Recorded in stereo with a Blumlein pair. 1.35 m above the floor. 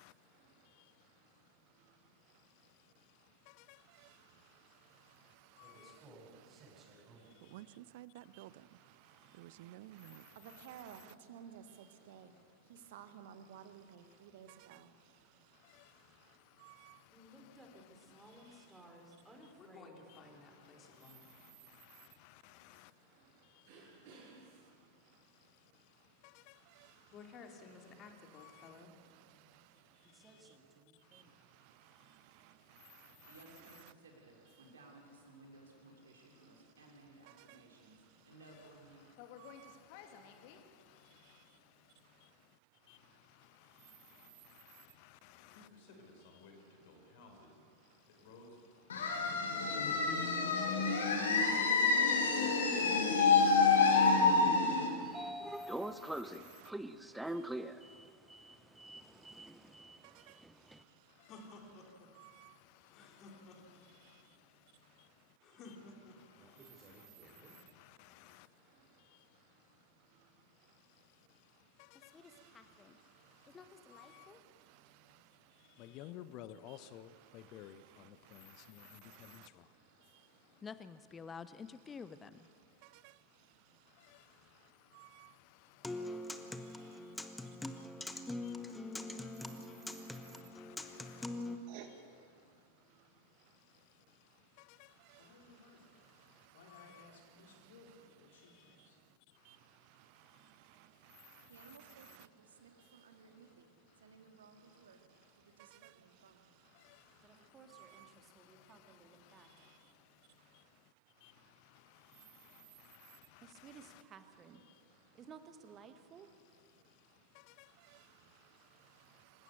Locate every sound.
5.6 s a man speaking: 20° right, 8.5 m
7.4 s a woman speaking: 50° right, 0.6 m
10.3 s a woman speaking: 55° right, 1.6 m
17.1 s a woman speaking: 5° right, 4.5 m
19.6 s a woman speaking: 30° left, 4 m
23.6 s throat clearing: 50° right, 6.5 m
27.1 s a woman speaking: 30° left, 3 m
30.0 s a man speaking: 15° right, 3.5 m
33.3 s a woman speaking: 70° right, 4.5 m
39.2 s a woman speaking: 45° left, 2.5 m
45.5 s a man speaking: 50° left, 5.5 m
48.9 s a siren: 65° left, 3 m
55.0 s a sliding door: 5° right, 0.8 m
61.3 s laughter: 35° left, 3.5 m
66.4 s a man speaking: 20° right, 3.5 m
72.0 s a woman speaking: 20° left, 1.8 m
75.8 s a man speaking: 40° left, 0.8 m
80.6 s a woman speaking: 20° left, 0.7 m
85.8 s a guitar: 10° left, 1.1 m
91.7 s writing: 50° right, 1.9 m
95.2 s a man speaking: 60° left, 4.5 m
101.5 s a woman speaking: 65° right, 2 m
107.2 s a woman speaking: 20° right, 3 m
113.4 s a woman speaking: 25° right, 1.6 m